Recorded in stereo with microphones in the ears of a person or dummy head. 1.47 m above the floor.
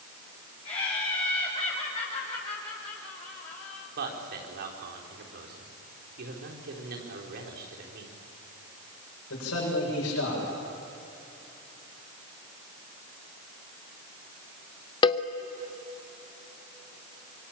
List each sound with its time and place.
0.7 s laughter: 30° left (ahead or behind), 3.5 m
4.0 s a man speaking: 55° right (ahead or behind), 4 m
9.3 s a man speaking: 85° left, 7.5 m
15.0 s a cowbell: 25° left (ahead or behind), 1.0 m